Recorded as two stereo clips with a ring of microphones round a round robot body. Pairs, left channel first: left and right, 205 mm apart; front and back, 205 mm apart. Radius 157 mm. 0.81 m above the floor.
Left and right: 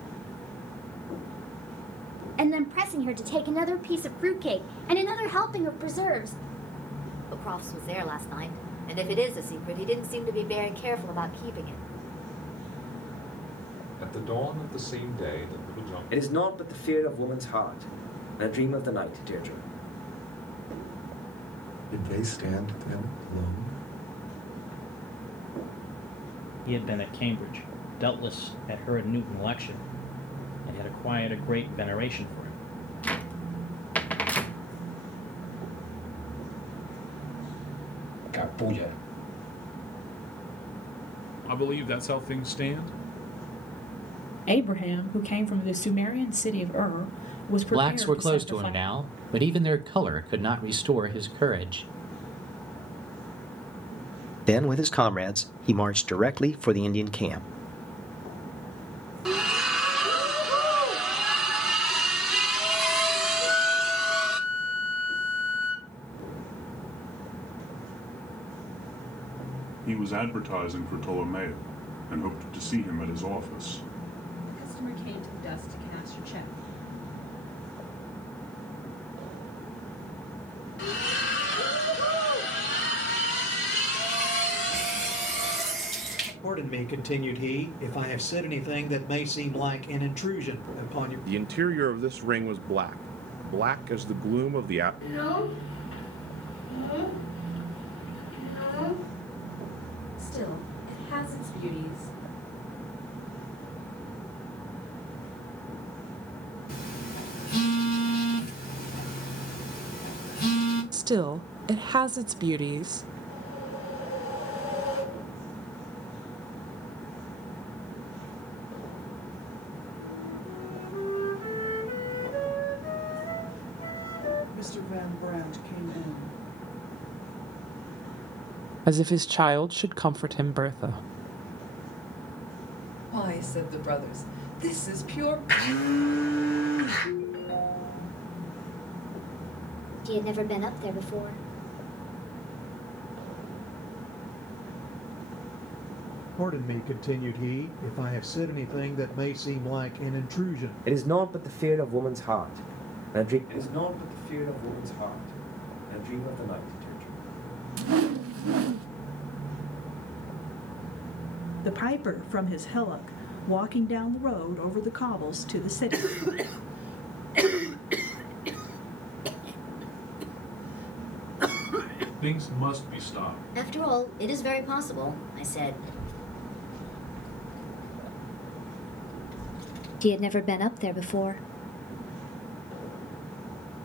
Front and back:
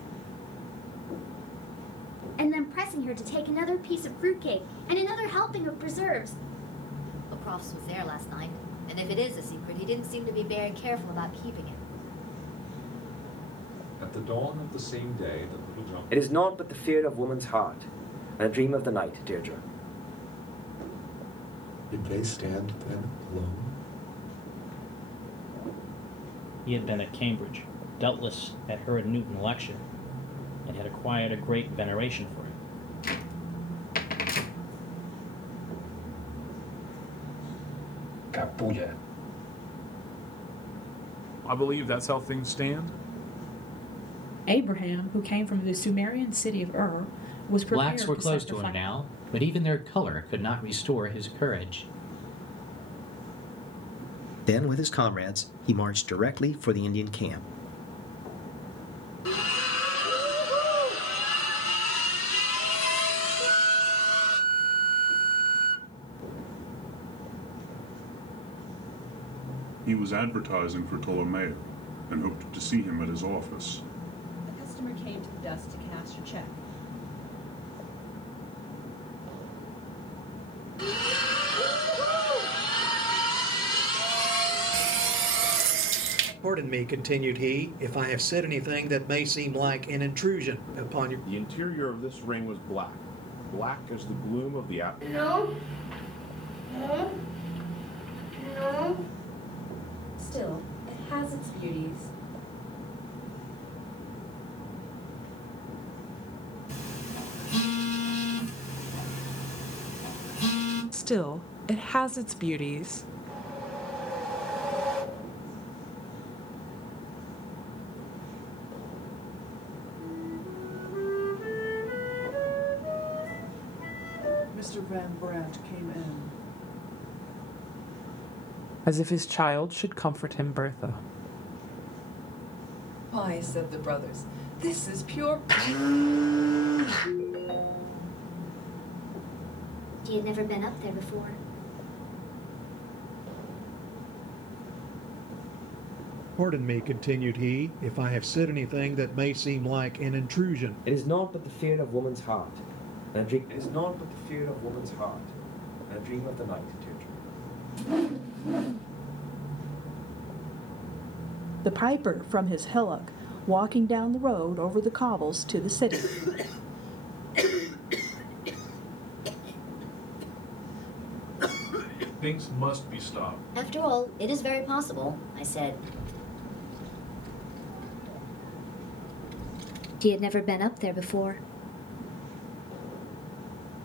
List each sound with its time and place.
2.4 s a woman speaking: 45° right, 1.9 m; by 6.3 s 25° left, 3 m
7.3 s a woman speaking: 10° left, 2.5 m
14.0 s a man speaking: 25° left, 3.5 m
16.1 s a man speaking: 80° left, 1.9 m
21.9 s a man speaking: 50° left, 5 m
26.7 s a man speaking: 55° left, 0.8 m
33.0 s a cupboard door: 10° left, 1.1 m
38.3 s a man speaking: 40° left, 7 m
41.5 s a man speaking: 75° left, 0.8 m
44.5 s a woman speaking: 40° left, 1.8 m
47.7 s a man speaking: 40° right, 1.2 m
54.5 s a man speaking: 5° left, 0.9 m
59.2 s a splash: 5° right, 2.5 m
63.4 s a flute: 135° left, 1.3 m
69.9 s a man speaking: 175° right, 1.1 m
74.5 s a woman speaking: 55° left, 8 m
80.8 s a splash: 65° left, 3.5 m
84.7 s a running tap: straight behind, 1.1 m
86.4 s a man speaking: 145° left, 1.3 m
91.3 s a man speaking: 60° right, 0.6 m
95.0 s a child speaking: 90° left, 2 m
100.2 s a woman speaking: 65° left, 4.5 m
106.7 s a phone buzzing: 50° left, 7 m
110.9 s a woman speaking: 80° right, 0.5 m
113.3 s a whoosh: 85° left, 2.5 m
120.0 s a flute: 40° left, 4.5 m
124.5 s a woman speaking: 50° left, 7.5 m
128.9 s a woman speaking: 55° right, 0.5 m
133.1 s a woman speaking: 45° left, 5 m
135.5 s a blender: 65° left, 7.5 m
137.0 s a ringtone: 70° left, 4 m
140.1 s a woman speaking: 30° left, 3 m
146.4 s a man speaking: 155° left, 0.5 m
150.9 s a man speaking: 25° right, 1.0 m
153.5 s a man speaking: 45° left, 5.5 m
157.8 s a whoosh: 90° right, 0.6 m
161.7 s a woman speaking: 110° left, 1.0 m
165.9 s a cough: 10° right, 2.5 m
172.2 s a man speaking: 40° left, 7 m
173.6 s a woman speaking: 55° left, 3.5 m
175.8 s a child speaking: 135° left, 1.0 m
180.0 s a woman speaking: 40° left, 1.0 m